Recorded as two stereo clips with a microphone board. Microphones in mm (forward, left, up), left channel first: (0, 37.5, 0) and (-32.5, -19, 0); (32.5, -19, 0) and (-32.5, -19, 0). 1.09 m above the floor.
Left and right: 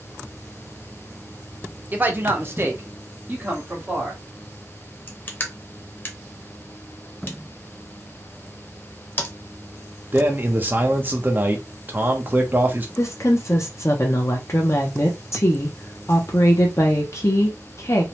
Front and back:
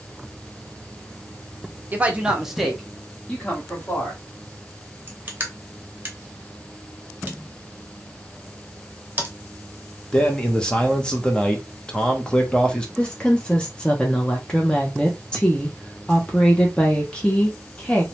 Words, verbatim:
If I do not mistake, you come from far. Then, in the silence of the night, Tom clicked off his... This consists of an electromagnet, T, operated by a key, K.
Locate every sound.
1.9 s a man speaking: 150° right, 0.6 m; by 4.2 s 65° right, 1.3 m
5.1 s crushing: 120° left, 0.7 m
10.1 s a man speaking: 70° right, 0.6 m
13.0 s a woman speaking: 70° left, 0.5 m